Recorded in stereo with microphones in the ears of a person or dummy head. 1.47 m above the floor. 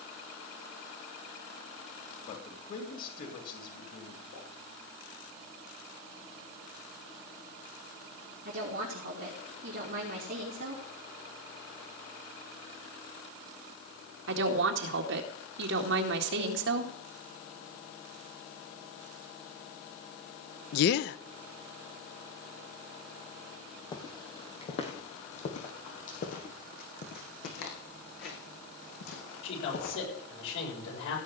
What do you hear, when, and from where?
2.3 s a man speaking: 50° left (ahead or behind), 3 m
4.3 s a pop: 85° left, 7.5 m
8.4 s a woman speaking: 45° right (ahead or behind), 3.5 m
14.3 s a woman speaking: 75° right (ahead or behind), 1.9 m
20.7 s a man speaking: 55° left (ahead or behind), 0.8 m
23.9 s footsteps: 30° left (ahead or behind), 3 m; by 30.0 s 70° left (ahead or behind), 4.5 m
29.4 s a man speaking: 75° left (ahead or behind), 8 m